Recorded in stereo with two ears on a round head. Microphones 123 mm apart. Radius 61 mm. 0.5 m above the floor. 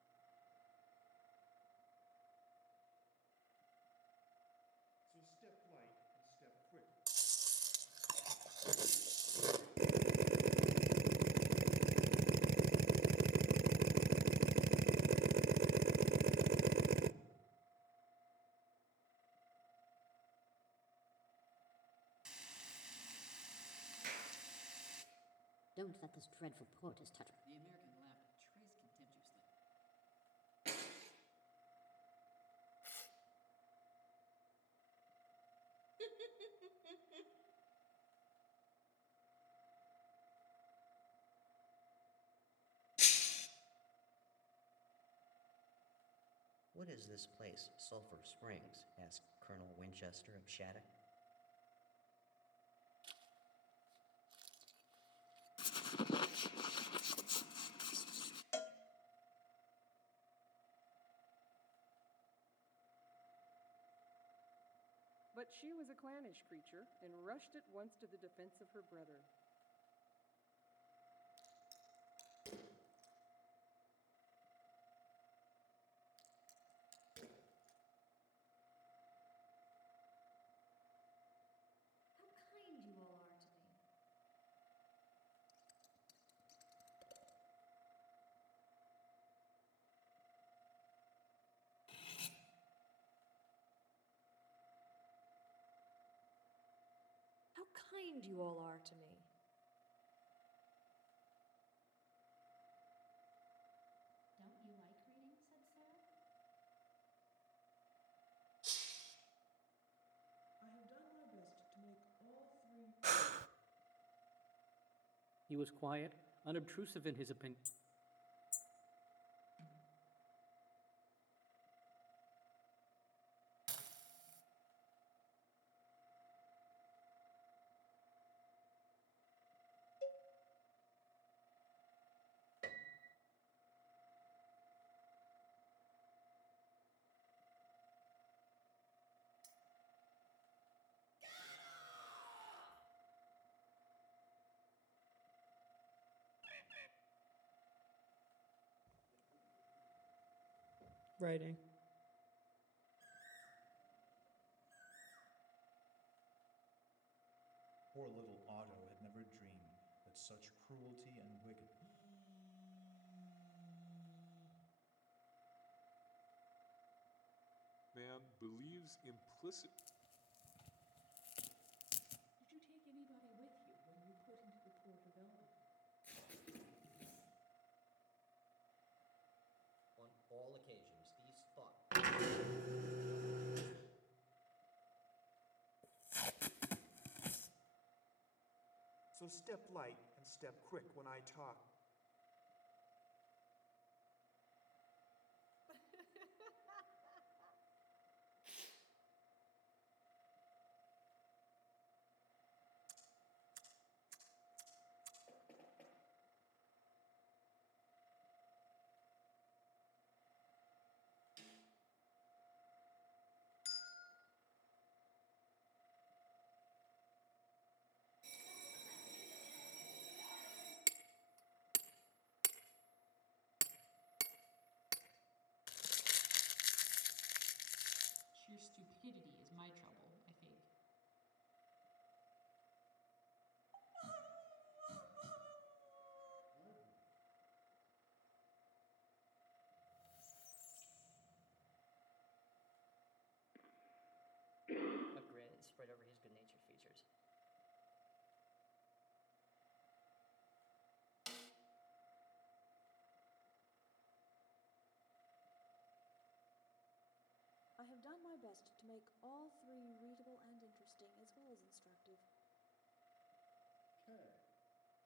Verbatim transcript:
So step light and step quick. Don't let this dreadful porpoise touch her. The American laughed at Trace contemptuously. What is this place, Sulphur Springs? Asked Colonel Winchester of Shattuck. But she was a clannish creature and rushed at once to the defense of her brother. How kind you all are to me. Don't you like reading? Said Sarah. I have done my best to make all three. He was quiet, unobtrusive in his opinion. Writing. Poor little Otto had never dreamed that such cruelty and wickedness. Man believes implicit. Did you take anybody with you when you put into the port of Elba? On all occasions, these thoughts. So step light and step quick when I talk. Your stupidity is my trouble, I think. A grin spread over his good-natured features. I have done my best to make all three readable and interesting, as well as instructive. Okay.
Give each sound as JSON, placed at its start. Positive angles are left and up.
{"t": 5.1, "sound": "a man speaking", "side_deg": 10, "distance_m": 9.0}
{"t": 7.1, "sound": "chewing", "side_deg": -30, "distance_m": 1.5}
{"t": 9.8, "sound": "a drill", "side_deg": -75, "distance_m": 0.7}
{"t": 22.2, "sound": "frying", "side_deg": -5, "distance_m": 2.5}
{"t": 24.0, "sound": "a clap", "side_deg": -70, "distance_m": 7.5}
{"t": 25.8, "sound": "a woman speaking", "side_deg": 35, "distance_m": 1.0}
{"t": 27.4, "sound": "a man speaking", "side_deg": -45, "distance_m": 5.0}
{"t": 30.6, "sound": "breaking glass", "side_deg": -50, "distance_m": 6.0}
{"t": 32.8, "sound": "tearing paper", "side_deg": 15, "distance_m": 1.4}
{"t": 36.0, "sound": "laughter", "side_deg": -60, "distance_m": 2.5}
{"t": 43.0, "sound": "breaking glass", "side_deg": 55, "distance_m": 2.0}
{"t": 46.7, "sound": "a man speaking", "side_deg": -65, "distance_m": 2.0}
{"t": 53.0, "sound": "a zipper", "side_deg": -35, "distance_m": 0.9}
{"t": 55.6, "sound": "a squeak", "side_deg": 35, "distance_m": 0.6}
{"t": 58.5, "sound": "a cowbell", "side_deg": 20, "distance_m": 1.2}
{"t": 65.3, "sound": "a woman speaking", "side_deg": -15, "distance_m": 0.7}
{"t": 71.4, "sound": "a crack", "side_deg": -20, "distance_m": 7.0}
{"t": 76.2, "sound": "a crack", "side_deg": -70, "distance_m": 6.0}
{"t": 82.2, "sound": "a woman speaking", "side_deg": 35, "distance_m": 5.5}
{"t": 85.5, "sound": "scissors", "side_deg": 85, "distance_m": 3.0}
{"t": 91.9, "sound": "cutlery clinking", "side_deg": 40, "distance_m": 2.0}
{"t": 97.5, "sound": "a woman speaking", "side_deg": -40, "distance_m": 1.2}
{"t": 104.4, "sound": "a woman speaking", "side_deg": -40, "distance_m": 3.5}
{"t": 108.6, "sound": "breaking glass", "side_deg": -55, "distance_m": 8.5}
{"t": 110.6, "sound": "a woman speaking", "side_deg": 55, "distance_m": 7.0}
{"t": 113.0, "sound": "breathing", "side_deg": -50, "distance_m": 0.5}
{"t": 115.5, "sound": "a man speaking", "side_deg": -15, "distance_m": 0.7}
{"t": 117.7, "sound": "hammering", "side_deg": 35, "distance_m": 1.0}
{"t": 119.6, "sound": "a snare drum", "side_deg": -60, "distance_m": 5.0}
{"t": 123.7, "sound": "dishes clattering", "side_deg": -30, "distance_m": 1.9}
{"t": 130.0, "sound": "a cowbell", "side_deg": 70, "distance_m": 1.8}
{"t": 132.6, "sound": "a piano", "side_deg": -65, "distance_m": 0.8}
{"t": 139.4, "sound": "keys jangling", "side_deg": -35, "distance_m": 3.0}
{"t": 141.2, "sound": "a shout", "side_deg": -25, "distance_m": 9.0}
{"t": 146.4, "sound": "a bird", "side_deg": -15, "distance_m": 0.8}
{"t": 148.9, "sound": "writing", "side_deg": -55, "distance_m": 0.7}
{"t": 153.0, "sound": "a bird", "side_deg": -20, "distance_m": 3.5}
{"t": 157.9, "sound": "a man speaking", "side_deg": -55, "distance_m": 3.0}
{"t": 161.8, "sound": "a phone buzzing", "side_deg": 15, "distance_m": 7.5}
{"t": 167.9, "sound": "a man speaking", "side_deg": 25, "distance_m": 0.9}
{"t": 169.8, "sound": "tearing paper", "side_deg": 40, "distance_m": 1.1}
{"t": 172.4, "sound": "a woman speaking", "side_deg": -85, "distance_m": 6.0}
{"t": 176.0, "sound": "tape being pulled", "side_deg": 10, "distance_m": 8.5}
{"t": 180.0, "sound": "a man speaking", "side_deg": -35, "distance_m": 2.5}
{"t": 181.9, "sound": "a drill", "side_deg": -60, "distance_m": 6.0}
{"t": 185.8, "sound": "tape being pulled", "side_deg": 15, "distance_m": 0.7}
{"t": 189.1, "sound": "a man speaking", "side_deg": 20, "distance_m": 1.9}
{"t": 195.7, "sound": "laughter", "side_deg": -35, "distance_m": 1.8}
{"t": 198.4, "sound": "tearing paper", "side_deg": -10, "distance_m": 5.0}
{"t": 202.9, "sound": "ticking", "side_deg": -75, "distance_m": 8.0}
{"t": 205.3, "sound": "knocking", "side_deg": 10, "distance_m": 9.5}
{"t": 211.4, "sound": "a snare drum", "side_deg": -65, "distance_m": 8.0}
{"t": 213.7, "sound": "a bell", "side_deg": 45, "distance_m": 7.0}
{"t": 218.2, "sound": "a bell", "side_deg": -65, "distance_m": 9.5}
{"t": 220.9, "sound": "hammering", "side_deg": -25, "distance_m": 1.1}
{"t": 225.7, "sound": "crumpling", "side_deg": 70, "distance_m": 0.7}
{"t": 228.3, "sound": "a woman speaking", "side_deg": -35, "distance_m": 5.5}
{"t": 233.7, "sound": "crying", "side_deg": -45, "distance_m": 3.0}
{"t": 236.5, "sound": "a man speaking", "side_deg": 35, "distance_m": 6.5}
{"t": 239.8, "sound": "a squeak", "side_deg": 40, "distance_m": 1.4}
{"t": 243.6, "sound": "a cough", "side_deg": 60, "distance_m": 7.5}
{"t": 245.1, "sound": "a man speaking", "side_deg": 5, "distance_m": 2.5}
{"t": 251.3, "sound": "a snare drum", "side_deg": 0, "distance_m": 2.0}
{"t": 257.8, "sound": "a woman speaking", "side_deg": 30, "distance_m": 1.1}
{"t": 264.0, "sound": "a man speaking", "side_deg": 35, "distance_m": 8.0}